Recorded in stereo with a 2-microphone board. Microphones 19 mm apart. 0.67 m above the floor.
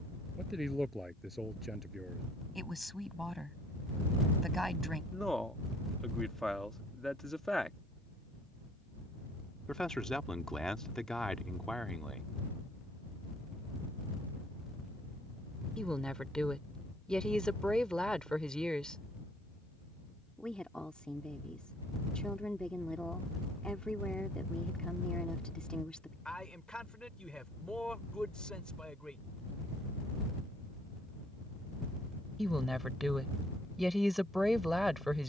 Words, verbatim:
What did he look like, this old gent of yours? It was sweet water. The guide drank. No, agreed Files. That is a fact. Professor Zeppelin glanced at the guide inquiringly. He will never do it. Yet he is a brave lad for his years. We had all seen babies. Children big and little, everywhere that we had come near enough to distinguish the... I am confident you have more good sense by a great... He will never do it. Yet he is a brave lad for his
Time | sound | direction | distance
0.4 | a man speaking | centre (ahead or behind) | ?
2.5 | a woman speaking | 5° right (ahead or behind) | ?
5.1 | a man speaking | 15° left (ahead or behind) | ?
9.7 | a man speaking | 35° left (ahead or behind) | ?
15.8 | a woman speaking | 45° left (ahead or behind) | ?
20.4 | a woman speaking | 60° left (ahead or behind) | ?
26.2 | a man speaking | 50° left (ahead or behind) | ?
32.4 | a woman speaking | 10° right (ahead or behind) | ?